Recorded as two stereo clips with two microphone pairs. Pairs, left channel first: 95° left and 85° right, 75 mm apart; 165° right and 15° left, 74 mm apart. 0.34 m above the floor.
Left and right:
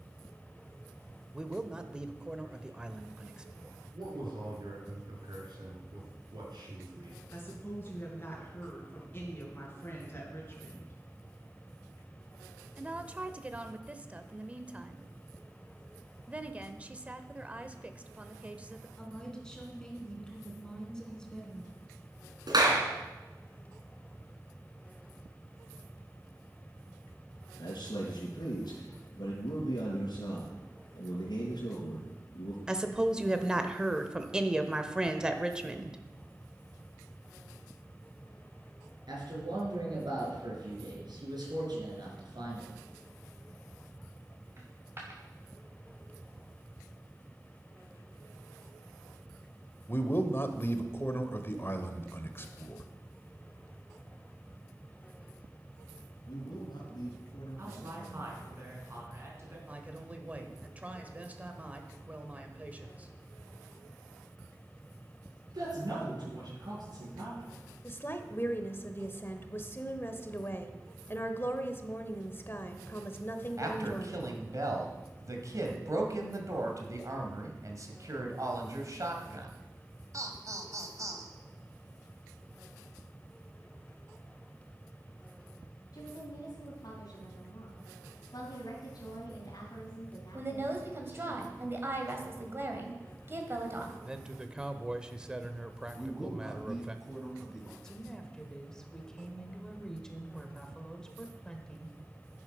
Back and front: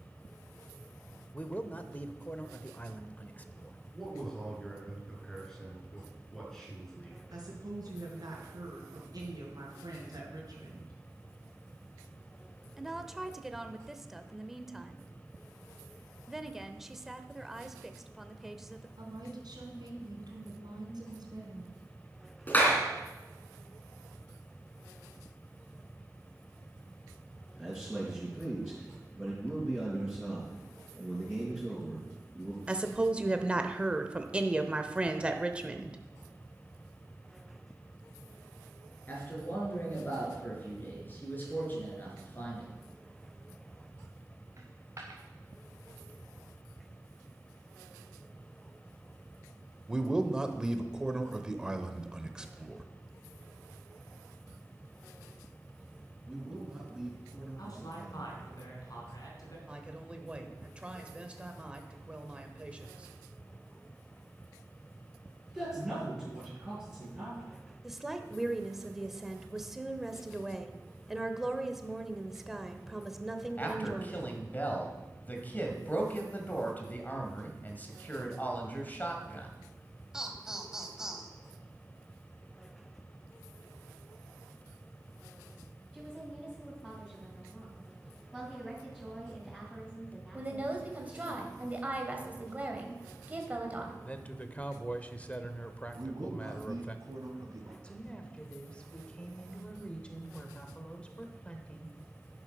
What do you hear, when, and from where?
1.3 s a man speaking: 145° right, 0.8 m
3.9 s a man speaking: 80° right, 5 m
7.3 s a woman speaking: 30° left, 3 m
12.8 s a woman speaking: 55° right, 0.8 m
19.0 s a woman speaking: 15° left, 3 m
22.5 s a clap: 100° right, 3 m
27.6 s a man speaking: 100° left, 4 m
32.7 s a woman speaking: 25° right, 0.9 m
39.1 s a man speaking: 100° right, 4.5 m
44.6 s a dropped coin: 30° right, 3.5 m
49.9 s a man speaking: 85° left, 1.1 m
56.3 s a man speaking: 95° left, 4.5 m
57.6 s a man speaking: 135° right, 4.5 m
59.7 s a man speaking: 40° right, 1.5 m
65.5 s a woman speaking: 75° right, 7.5 m
67.8 s a woman speaking: 95° left, 1.1 m
73.6 s a man speaking: 105° right, 2.0 m
80.1 s laughter: 65° right, 1.9 m
85.9 s a woman speaking: 105° left, 3 m
90.3 s a woman speaking: 45° right, 2 m
94.0 s a man speaking: 145° right, 0.8 m
96.0 s a man speaking: 5° right, 1.9 m
97.8 s a woman speaking: 155° left, 1.4 m